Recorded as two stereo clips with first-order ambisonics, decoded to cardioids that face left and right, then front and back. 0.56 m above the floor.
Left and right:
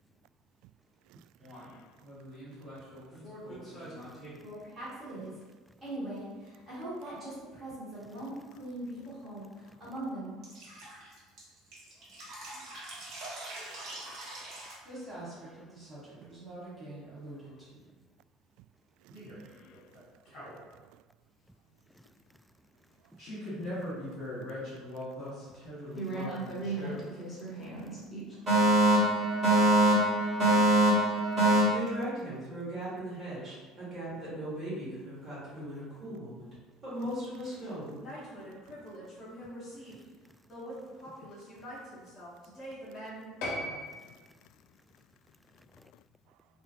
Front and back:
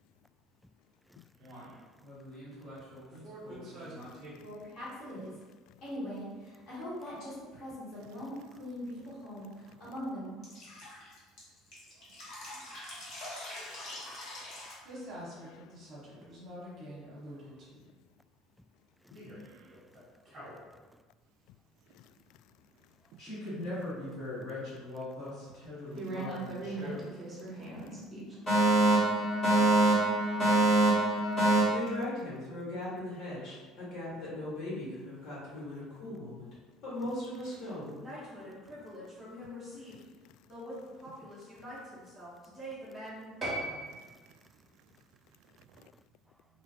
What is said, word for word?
Why? Whether the intellectual or good size on tape. Well, perhaps it is. Anyway, I hope that just the presence of one clean, beautiful home among them. This aspect of the subject was not again alluded to. Neither that coward. She could never be very wretched while thus tenderly. He ran up every night to kiss her hands, each. They dragged him through a gap in the hedge, a gap that no baby could have got through in a cool moment. But most of us know. Knighthood and privilege from him received, though with the populace unites himself. Today the man.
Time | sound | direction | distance
1.4 | a man speaking | 20° right | 1.3 m
3.1 | a man speaking | 150° left | 0.7 m
4.4 | a woman speaking | 15° right | 1.7 m
10.4 | dripping | 45° right | 1.0 m
14.8 | a woman speaking | 170° right | 0.8 m
19.1 | a man speaking | 115° left | 1.3 m
23.2 | a woman speaking | 45° left | 1.8 m
25.9 | a woman speaking | 135° left | 0.6 m
28.5 | a fire alarm | 30° right | 1.8 m
31.7 | a woman speaking | 25° right | 1.4 m
38.0 | a woman speaking | 80° left | 0.6 m
43.4 | a piano | 90° left | 0.7 m